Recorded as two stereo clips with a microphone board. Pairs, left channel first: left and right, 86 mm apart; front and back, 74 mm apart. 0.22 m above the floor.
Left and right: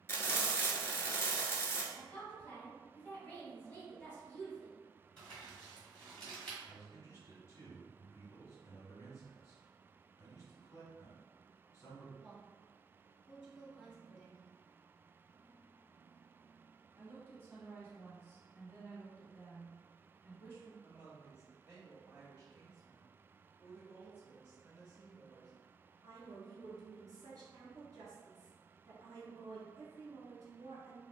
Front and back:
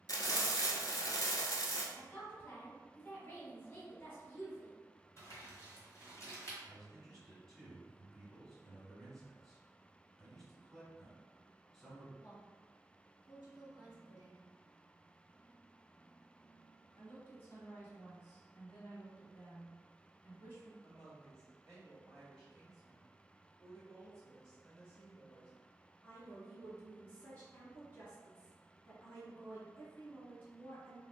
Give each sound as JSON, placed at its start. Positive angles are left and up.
{"t": 0.1, "sound": "frying", "azimuth_deg": 30, "distance_m": 0.7}
{"t": 1.9, "sound": "a woman speaking", "azimuth_deg": 35, "distance_m": 1.3}
{"t": 5.2, "sound": "crumpling", "azimuth_deg": 15, "distance_m": 1.6}
{"t": 6.6, "sound": "a man speaking", "azimuth_deg": 85, "distance_m": 1.2}
{"t": 12.2, "sound": "a woman speaking", "azimuth_deg": -5, "distance_m": 1.9}
{"t": 17.0, "sound": "a woman speaking", "azimuth_deg": -40, "distance_m": 1.7}
{"t": 20.8, "sound": "a woman speaking", "azimuth_deg": -75, "distance_m": 1.0}
{"t": 26.0, "sound": "a woman speaking", "azimuth_deg": -65, "distance_m": 1.6}